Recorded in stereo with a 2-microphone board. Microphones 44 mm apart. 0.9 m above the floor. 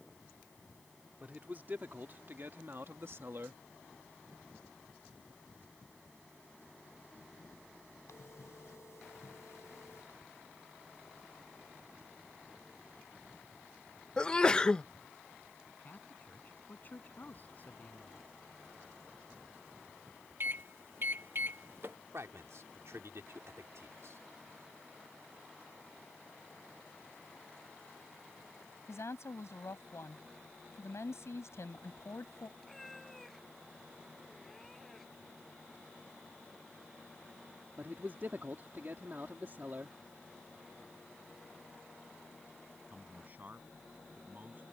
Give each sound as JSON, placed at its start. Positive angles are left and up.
{"t": 1.2, "sound": "a man speaking", "side_deg": -40}
{"t": 8.1, "sound": "a phone ringing", "side_deg": 85}
{"t": 14.2, "sound": "a sneeze", "side_deg": 15}
{"t": 15.8, "sound": "a man speaking", "side_deg": 45}
{"t": 20.4, "sound": "a microwave", "side_deg": -55}
{"t": 22.1, "sound": "a man speaking", "side_deg": -75}
{"t": 28.9, "sound": "a woman speaking", "side_deg": 80}
{"t": 32.6, "sound": "a cat meowing", "side_deg": 0}
{"t": 37.8, "sound": "a man speaking", "side_deg": -45}
{"t": 42.9, "sound": "a man speaking", "side_deg": -45}